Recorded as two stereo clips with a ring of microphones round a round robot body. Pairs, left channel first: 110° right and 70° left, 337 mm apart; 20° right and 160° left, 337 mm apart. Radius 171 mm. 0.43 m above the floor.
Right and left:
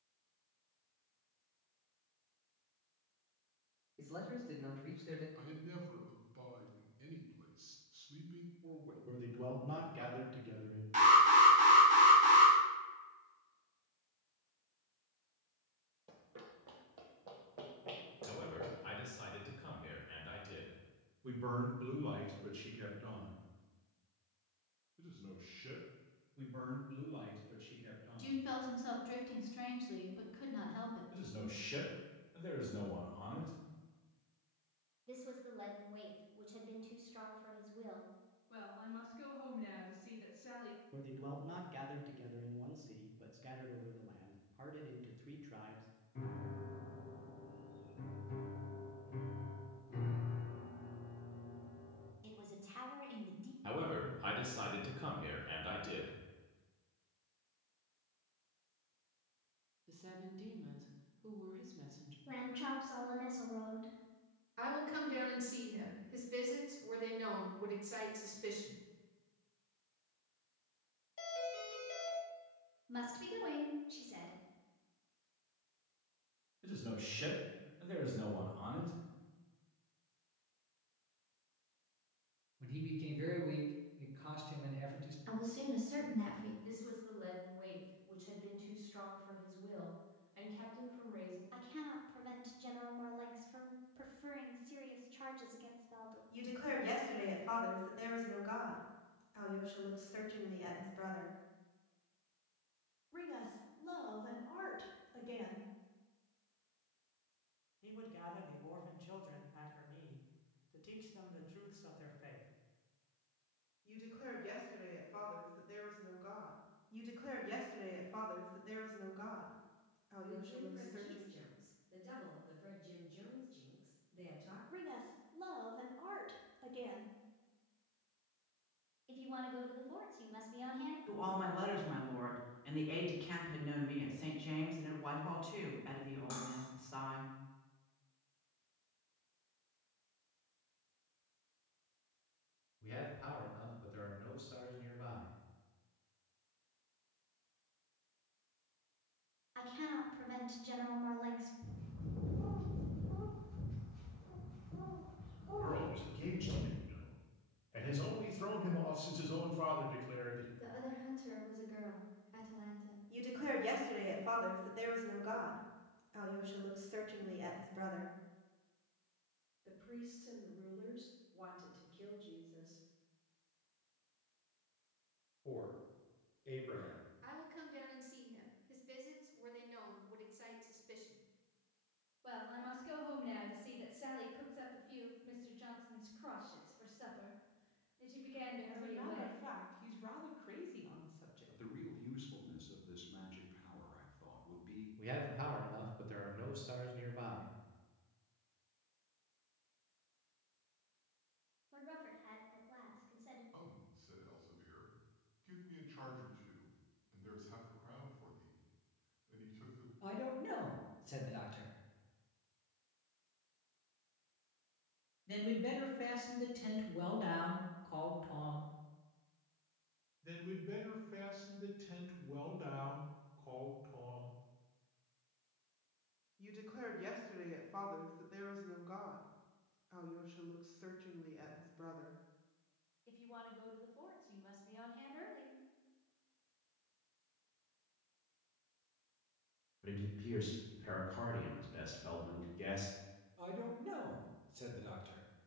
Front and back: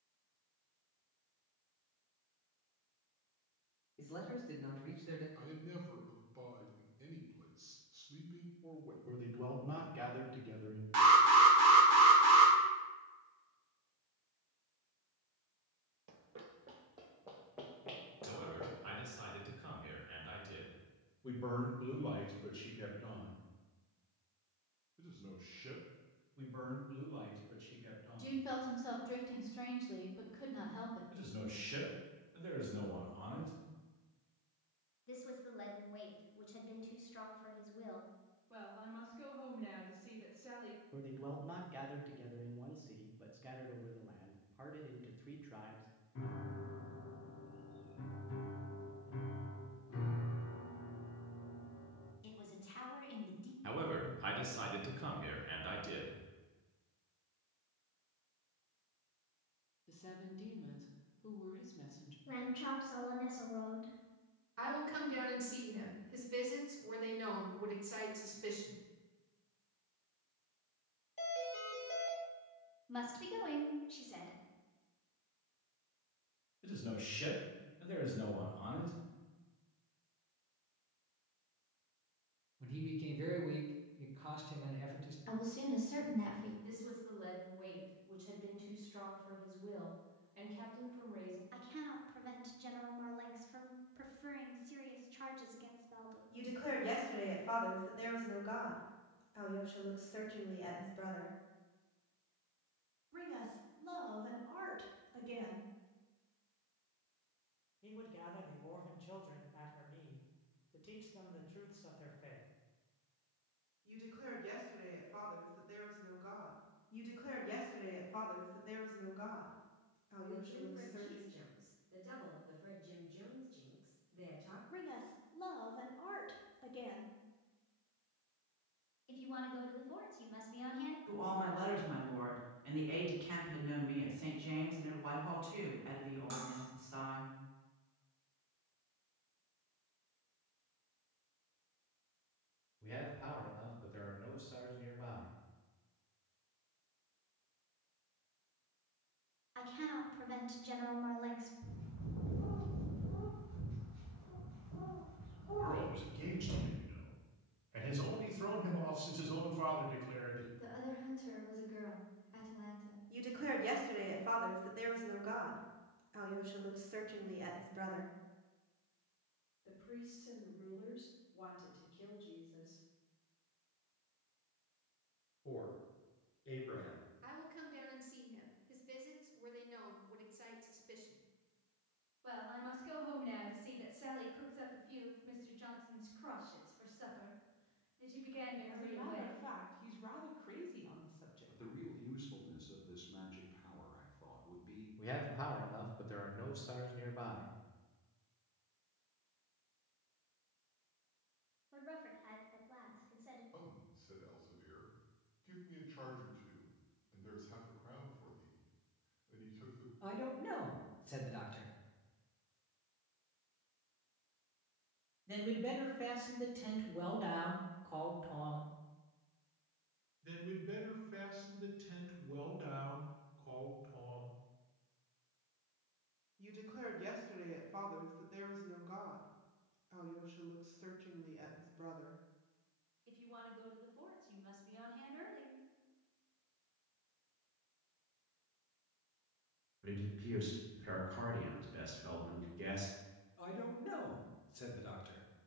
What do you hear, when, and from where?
4.0 s a man speaking: 5° left, 1.4 m; by 5.2 s 160° left, 2 m
5.3 s a man speaking: 85° left, 0.9 m
9.1 s a man speaking: 90° left, 1.4 m
10.9 s an alarm: 130° left, 1.0 m
16.1 s running footsteps: 140° left, 0.6 m; by 18.8 s 65° left, 2.5 m
18.2 s a man speaking: 175° right, 1.4 m
21.2 s a man speaking: 50° left, 1.1 m
25.0 s a man speaking: 105° left, 0.7 m
26.4 s a man speaking: 125° left, 1.8 m
28.2 s a woman speaking: 100° right, 1.1 m
31.1 s a man speaking: 175° left, 1.6 m
35.1 s a woman speaking: 5° left, 0.9 m
38.5 s a woman speaking: 125° right, 1.3 m
40.9 s a man speaking: 85° left, 0.8 m
46.1 s a piano: 55° right, 0.5 m
52.2 s a man speaking: 5° right, 0.9 m
53.6 s a man speaking: 135° left, 0.9 m
59.9 s a woman speaking: 20° left, 0.7 m
62.3 s a woman speaking: 10° right, 1.1 m
64.6 s a woman speaking: 120° left, 1.5 m
71.2 s a doorbell: 80° right, 1.4 m
72.9 s a woman speaking: 60° left, 1.2 m
76.6 s a man speaking: 35° left, 1.5 m
82.6 s a man speaking: 100° left, 1.0 m
85.3 s a woman speaking: 30° left, 1.3 m
86.6 s a woman speaking: 100° left, 1.6 m
91.5 s a woman speaking: 130° left, 0.8 m
96.3 s a woman speaking: 90° right, 1.3 m
103.1 s a woman speaking: 170° left, 1.6 m
107.8 s a man speaking: 90° right, 1.1 m
113.8 s a woman speaking: 170° right, 1.5 m
116.9 s a woman speaking: 15° right, 0.9 m
120.2 s a woman speaking: 120° left, 2.0 m
124.7 s a woman speaking: 25° left, 0.7 m
129.1 s a woman speaking: straight ahead, 1.1 m
131.1 s a woman speaking: 160° left, 1.8 m
136.3 s cutlery clinking: 160° right, 1.3 m
142.8 s a man speaking: 100° right, 1.7 m
149.6 s a woman speaking: 115° left, 1.0 m
151.6 s a bird: 160° left, 1.9 m
155.6 s a man speaking: straight behind, 1.6 m
160.6 s a woman speaking: 50° right, 1.2 m
163.1 s a woman speaking: 120° left, 0.8 m
169.7 s a woman speaking: 10° left, 1.3 m
175.4 s a man speaking: 55° right, 1.2 m
177.2 s a woman speaking: 110° left, 0.9 m
182.2 s a woman speaking: 135° left, 1.9 m
188.7 s a woman speaking: 70° right, 0.8 m
191.5 s a man speaking: 95° right, 0.8 m
195.0 s a man speaking: 45° left, 0.7 m
201.7 s a woman speaking: 85° left, 1.0 m
203.5 s a man speaking: 55° left, 2.0 m
210.0 s a man speaking: 100° right, 0.9 m
215.3 s a man speaking: 130° right, 1.3 m
220.2 s a man speaking: 145° left, 1.2 m
226.4 s a woman speaking: 150° left, 0.8 m
233.1 s a woman speaking: 170° left, 1.0 m
239.8 s a man speaking: 170° right, 1.1 m
243.4 s a man speaking: straight ahead, 1.0 m